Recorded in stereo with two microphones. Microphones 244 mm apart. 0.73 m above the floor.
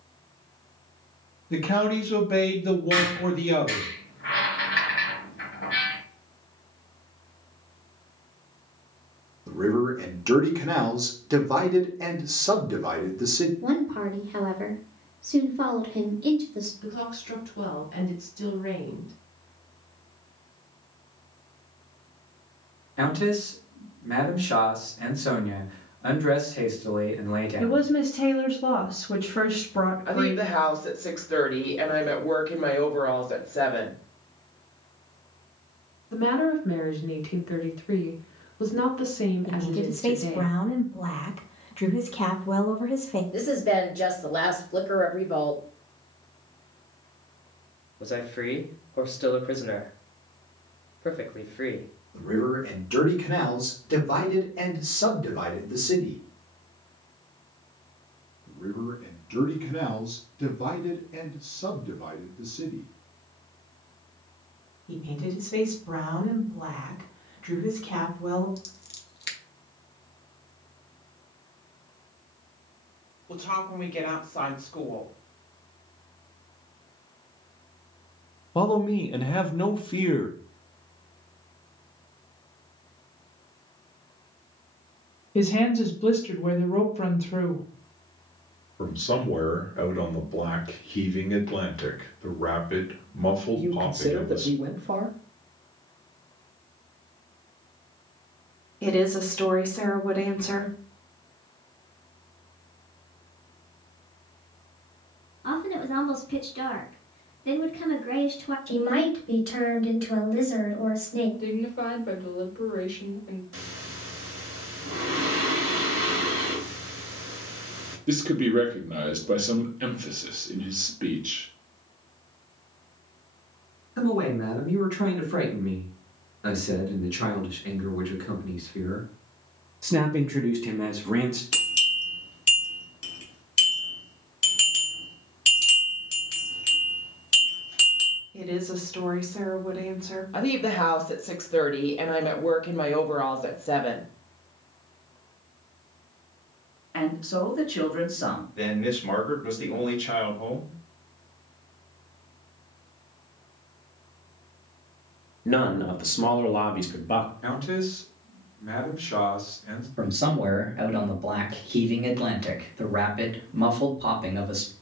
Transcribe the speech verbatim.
The counties obeyed the one or the other. The river and dirty canals divided and subdivided the city. One party, however, soon followed him into the... The clock struck twelve, and it still rained. Countess, Madame Schoss, and Sonia undressed hastily and lay down. It was Miss Taylor's loss which first brought... I leave the house at six thirty, and I'm at work in my overalls at seven. The matter of marriage in eighteen thirty-three was not the same as it is today. He painted his face brown and black, drew his cap well over his face. This has been just the last flicker of revolt. Was I free or still a prisoner? Perfectly free. The river and dirty canals divided and subdivided the city. The river and dirty canals divided and subdivided the city. He painted his face brown and black, drew his cap well... We'll talk when we get outside school. Follow me and have no fear. His hands is blistered where the rope run through. From somewhere out on the black, heaving Atlantic, the rapid, muffled you popping of the... You consider that we went far? It is a story, Sarah would answer. Often it was almost pitch dark. Then would come a grayish twilight. He might be turned into a lizard or a snake. Dignified by deliberation and... This could be recognized by some emphasis in his speech. Come away, madam. You were trying to frighten me, I said in the childish anger which accompanies fear. Snap introduced him as Rance. It is a story, Sarah would answer. I leave the house at six thirty, and I'm at work in my overalls at seven. And so the children sung. Then Miss Margaret was the only child home? None of the smaller lobbies could buck. Countess, Madame Schoss, and... From somewhere out on the black, heaving Atlantic, the rapid, muffled popping of a...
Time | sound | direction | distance
1.5 | a man speaking | 40° left (ahead or behind) | 1.1 m
2.9 | a squeak | 60° left (ahead or behind) | 1.7 m
9.5 | a man speaking | 15° right (ahead or behind) | 0.8 m
13.6 | a woman speaking | 45° right (ahead or behind) | 1.1 m
16.8 | a woman speaking | 65° left (ahead or behind) | 2.5 m
23.0 | a man speaking | 75° left (ahead or behind) | 1.8 m
27.6 | a woman speaking | 40° left (ahead or behind) | 1.2 m
30.1 | a woman speaking | 50° left (ahead or behind) | 1.3 m
36.1 | a woman speaking | 65° left (ahead or behind) | 1.0 m
39.5 | a woman speaking | 25° left (ahead or behind) | 0.7 m
43.3 | a woman speaking | 60° left (ahead or behind) | 2 m
48.0 | a man speaking | 45° left (ahead or behind) | 0.9 m
52.1 | a man speaking | 65° left (ahead or behind) | 1.8 m
58.5 | a man speaking | 45° left (ahead or behind) | 1.7 m
64.9 | a woman speaking | 50° left (ahead or behind) | 1.9 m
68.6 | scissors | 45° left (ahead or behind) | 0.6 m
73.3 | a woman speaking | 35° left (ahead or behind) | 1.3 m
78.5 | a man speaking | 20° left (ahead or behind) | 0.5 m
85.3 | a woman speaking | 25° left (ahead or behind) | 0.8 m
88.8 | a man speaking | 55° left (ahead or behind) | 1.4 m
93.6 | a man speaking | 45° right (ahead or behind) | 0.8 m
98.8 | a woman speaking | 5° left (ahead or behind) | 1.1 m
105.4 | a woman speaking | 40° left (ahead or behind) | 1.7 m
108.7 | a woman speaking | 60° left (ahead or behind) | 2.5 m
111.4 | a woman speaking | 70° left (ahead or behind) | 2 m
113.5 | breathing | 65° right (ahead or behind) | 0.9 m
118.1 | a man speaking | 35° right (ahead or behind) | 0.8 m
124.0 | a man speaking | 75° left (ahead or behind) | 1.5 m
129.8 | a man speaking | 10° right (ahead or behind) | 0.6 m
131.5 | a bell | 70° left (ahead or behind) | 0.8 m
138.3 | a woman speaking | 20° right (ahead or behind) | 1.1 m
140.3 | a woman speaking | 25° left (ahead or behind) | 0.6 m
146.9 | a man speaking | 60° left (ahead or behind) | 1.4 m
148.6 | a man speaking | 50° left (ahead or behind) | 1.7 m
155.4 | a man speaking | 35° left (ahead or behind) | 0.9 m
157.4 | a man speaking | 65° left (ahead or behind) | 1.7 m
160.0 | a man speaking | 40° right (ahead or behind) | 1.1 m